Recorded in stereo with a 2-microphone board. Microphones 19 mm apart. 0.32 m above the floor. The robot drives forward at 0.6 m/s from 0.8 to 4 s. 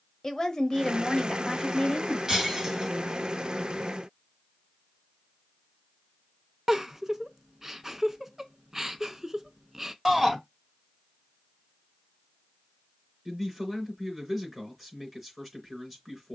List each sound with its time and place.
0.2 s a woman speaking: 25° left (ahead or behind), 1.1 m
2.3 s breaking glass: 20° right (ahead or behind), 2 m
6.7 s a giggle: 20° right (ahead or behind), 0.5 m
10.1 s a shout: 5° right (ahead or behind), 1.9 m
13.2 s a man speaking: 10° right (ahead or behind), 4 m